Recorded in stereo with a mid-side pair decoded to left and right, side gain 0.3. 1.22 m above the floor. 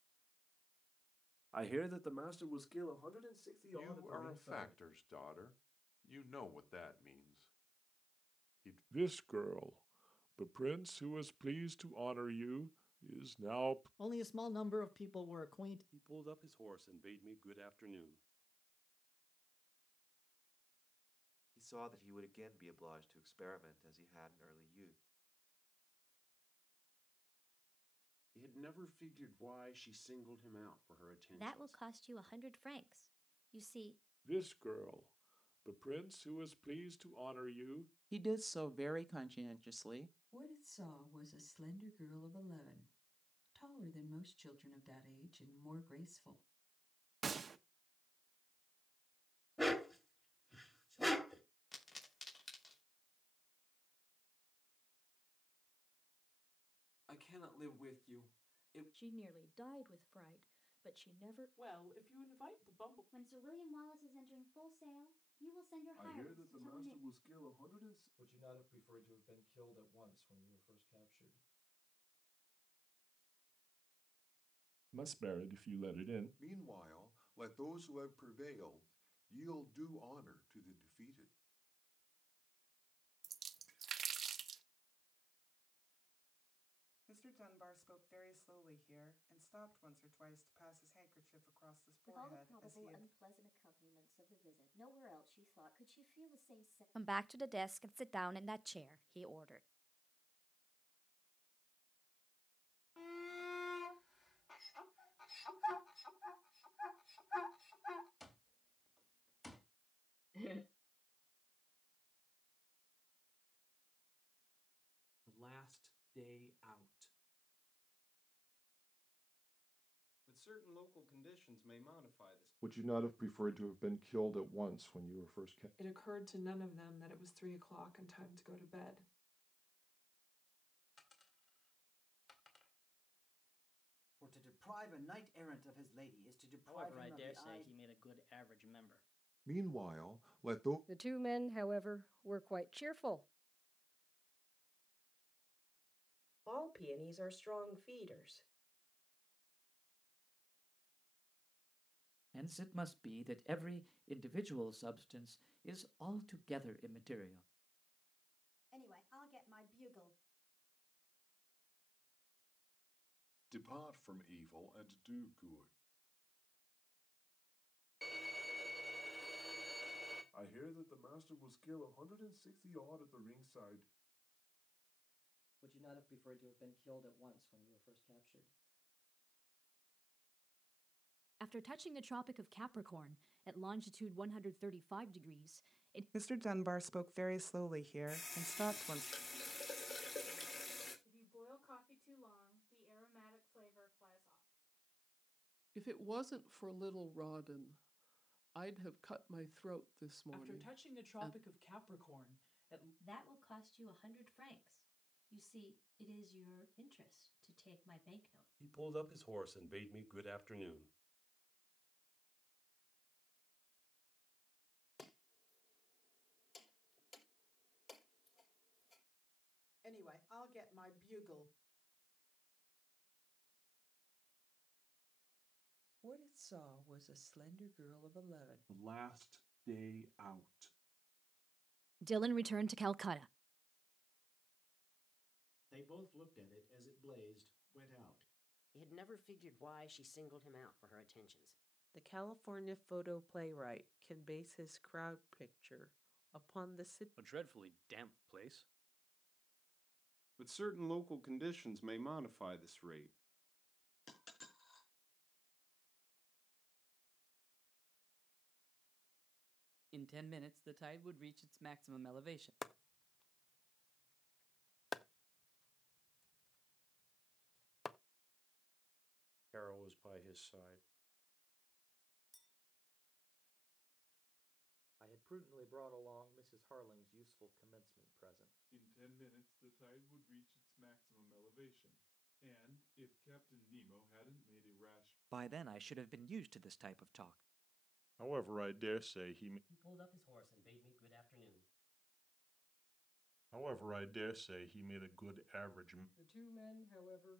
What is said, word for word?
I hear that the master will scale one hundred sixty odd You are a factor's daughter. You know what that means. He'd... This girl, the prince who was pleased to honor you, is now... Only a small number of people were acquainted. He pulled up his horse and bade me good afternoon. He saw that he would again be obliged to experiment as he had in early youth. He had never figured why she singled him out for her attention. That will cost you a hundred francs. You see... This girl, the prince who was pleased to honor you... He did so very conscientiously. What it saw was a slender girl of eleven, taller than most children of that age and more graceful. I cannot live with you. It... She nearly died with fright, but she never... Well, if you invite the bumble... When Sir William Wallace is entering full sail, you will send your hirelings. I hear that the master will scale a hundred and... Would you not have preferred to have been killed at once when you were first captured? Must bear it if you let it in. Meanwhile, let those who have prevailed yield due honor to the defeated. Mister Dunbar spoke very slowly here, and stopped once or twice to pass his handkerchief across his forehead. With all the probable had... unpleasant accompaniments of the visit, nowhere else, she thought, could she feel the same sense. Come back to the desk and sit down in that chair, he ordered. The last day out. But certain local conditions may modify this. Would you not have preferred to have been killed at once when you were first captured? It occurred to none of them that it was three o'clock and time to go to bed. For to deprive a knight-errant of his lady is to deprive However, him I dare of the say eyes... he made a good average member. Meanwhile, let the... The two men, however, were quite cheerful. All peonies are strong feeders. Hence it must be that every individual substance is altogether immaterial. Anyway, I'll get my bugle. Depart from evil and do good. I hear that the master will scale one hundred sixty odd at the ringside. Would you not have preferred to have been killed at once when you were first captured? After touching the Tropic of Capricorn at longitude one hundred thirty-five degrees, it... Mister Dunbar spoke very slowly here and stopped once. If you boil coffee too long, the aromatic flavor flies off. If it wasn't for little Rawdon, I'd have cut my throat this morning. After touching the Tropic and... of Capricorn at... That will cost you a hundred francs. You see, it is your interest to take my banknote. He pulled up his horse and bade me good afternoon. Anyway, I'll get my bugle. What it saw was a slender girl of eleven. The last day out. Dillon returned to Calcutta. They both looked at it as it blazed, went out. He had never figured why she singled him out for her attentions. The California photo playwright can base his crowd picture upon the city. A dreadfully damp place. But certain local conditions may modify this rate. In ten minutes, the tide would reach its maximum elevation. Carol was by his side. I had prudently brought along Missus Harling's useful commencement present. In ten minutes, the tide would reach its maximum elevation, and if Captain Nemo hadn't made a rash... By then, I should have been used to this type of talk. However, I dare say he... He pulled up his horse and bade me good afternoon. However, I dare say he made a good average... The two men, however,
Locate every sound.
1.5 s a man speaking: 45° right, 0.9 m; by 4.7 s 40° left, 5 m
3.7 s a man speaking: 65° left, 1.4 m
8.9 s a man speaking: 25° right, 0.7 m
14.0 s a man speaking: 50° left, 0.9 m
15.9 s a man speaking: 30° right, 1.0 m
21.6 s a man speaking: 20° left, 1.7 m
28.4 s a man speaking: 10° left, 1.8 m
31.3 s a woman speaking: 10° right, 0.9 m
34.2 s a man speaking: 5° left, 1.5 m
38.1 s a woman speaking: 5° right, 1.1 m
40.3 s a woman speaking: 15° left, 4.5 m
47.2 s a gunshot: 55° right, 0.8 m
49.6 s a dog barking: 20° left, 2.5 m
51.7 s a pop: 45° left, 4.5 m
57.1 s a man speaking: 35° left, 3.5 m
58.9 s a woman speaking: 20° left, 1.5 m
61.6 s a woman speaking: 25° left, 4 m
63.1 s a woman speaking: 30° left, 2.5 m
66.0 s a man speaking: 40° left, 6 m
68.2 s a man speaking: 65° left, 4.5 m
74.9 s a man speaking: 65° right, 1.1 m
76.4 s a man speaking: 20° left, 2 m
83.2 s a splash: 70° right, 0.7 m
87.1 s a woman speaking: 35° left, 6 m
92.1 s a woman speaking: 60° left, 6.5 m
97.0 s a woman speaking: 10° right, 0.6 m
103.0 s a shout: 45° left, 3 m
108.2 s an alarm clock: 20° left, 2.5 m
110.3 s laughter: 10° left, 1.5 m
115.3 s a man speaking: 10° left, 2.5 m
120.3 s a man speaking: 65° left, 2.5 m
122.6 s a man speaking: straight ahead, 0.9 m
125.8 s a woman speaking: 45° left, 3.5 m
131.0 s a dropped coin: 55° left, 2 m
134.2 s a man speaking: 15° left, 2.5 m
136.7 s a man speaking: 65° left, 1.3 m
139.5 s a man speaking: 5° right, 0.8 m
140.9 s a woman speaking: 5° right, 0.7 m
146.5 s a woman speaking: 15° left, 3.5 m
152.3 s a man speaking: 5° left, 1.2 m
158.7 s a woman speaking: 40° left, 4 m
163.5 s a man speaking: 20° left, 2 m
168.0 s a violin: 15° left, 1.8 m
170.3 s a man speaking: 50° left, 4 m
175.6 s a man speaking: 45° left, 1.7 m
181.4 s a woman speaking: 25° right, 0.6 m
186.1 s a woman speaking: 10° right, 0.8 m
188.1 s a running tap: 50° left, 3 m
191.1 s a woman speaking: 35° left, 3.5 m
195.8 s a woman speaking: 15° right, 1.0 m
200.3 s a woman speaking: 45° left, 4 m
203.0 s a woman speaking: 50° left, 6 m
208.6 s a man speaking: 5° right, 1.9 m
215.0 s chopping: 55° left, 7.5 m
219.8 s a woman speaking: 25° left, 4 m
226.0 s a woman speaking: 60° right, 1.2 m
228.7 s a man speaking: 65° right, 0.9 m
232.0 s a woman speaking: 45° right, 0.5 m
235.7 s a man speaking: 35° left, 5 m
238.7 s a man speaking: 60° left, 1.4 m
241.9 s a woman speaking: 10° left, 0.8 m
247.2 s a man speaking: 60° right, 0.7 m
250.4 s a man speaking: 20° right, 1.1 m
254.1 s a dropped coin: 70° left, 4 m
259.9 s a man speaking: 55° right, 0.6 m
262.6 s chopping: 45° left, 0.6 m
269.5 s a man speaking: 20° right, 1.4 m
272.3 s a clink: 10° left, 3.5 m
275.0 s a man speaking: 35° right, 1.1 m
278.7 s a man speaking: 45° left, 4.5 m
285.3 s a man speaking: 60° right, 0.6 m
288.2 s a man speaking: 5° right, 0.7 m
289.7 s a man speaking: 60° left, 7 m
293.5 s a man speaking: 20° right, 1.6 m
296.2 s a woman speaking: 65° left, 5 m